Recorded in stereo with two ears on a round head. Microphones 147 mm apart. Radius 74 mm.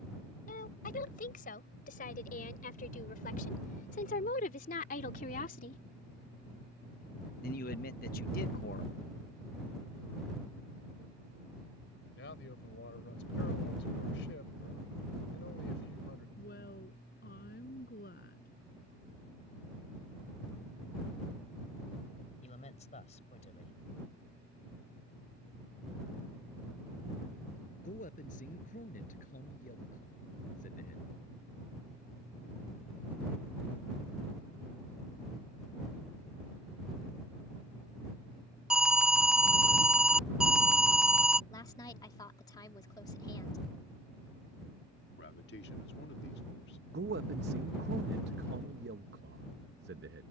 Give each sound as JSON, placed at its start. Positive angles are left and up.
{"t": 0.5, "sound": "a woman speaking", "side_deg": 55}
{"t": 7.4, "sound": "a man speaking", "side_deg": 55}
{"t": 12.2, "sound": "a man speaking", "side_deg": 80}
{"t": 16.4, "sound": "a woman speaking", "side_deg": 60}
{"t": 22.4, "sound": "a man speaking", "side_deg": 40}
{"t": 27.8, "sound": "a man speaking", "side_deg": 50}
{"t": 38.7, "sound": "an alarm", "side_deg": -5}
{"t": 41.5, "sound": "a woman speaking", "side_deg": 25}
{"t": 45.2, "sound": "a man speaking", "side_deg": 70}
{"t": 46.9, "sound": "a man speaking", "side_deg": -70}